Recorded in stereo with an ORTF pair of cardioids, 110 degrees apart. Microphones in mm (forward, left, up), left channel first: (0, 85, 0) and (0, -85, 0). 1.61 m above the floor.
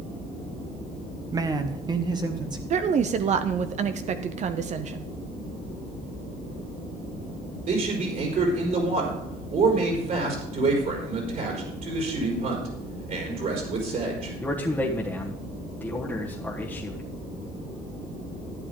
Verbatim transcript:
Man in his infancy. Certainly, said Lawton with unexpected condescension. They should be anchored in the water, or made fast to a frame attached to the shooting punt, and dressed with sedge. You're too late, madame. The orders are issued.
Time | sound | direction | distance
1.3 | a man speaking | 20° right | 0.7 m
2.7 | a woman speaking | 45° right | 0.7 m
7.7 | a man speaking | 50° right | 4.5 m
14.4 | a man speaking | 5° left | 1.4 m